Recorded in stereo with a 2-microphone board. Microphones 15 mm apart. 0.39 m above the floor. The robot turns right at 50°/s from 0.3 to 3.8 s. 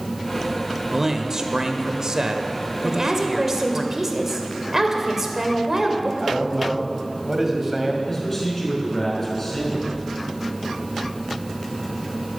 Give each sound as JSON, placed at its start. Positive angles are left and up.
{"t": 0.9, "sound": "a man speaking", "azimuth_deg": -150, "distance_m": 1.0}
{"t": 2.8, "sound": "a woman speaking", "azimuth_deg": -90, "distance_m": 1.8}
{"t": 6.2, "sound": "a man speaking", "side_deg": -25, "distance_m": 2.0}
{"t": 8.1, "sound": "a man speaking", "side_deg": 15, "distance_m": 4.0}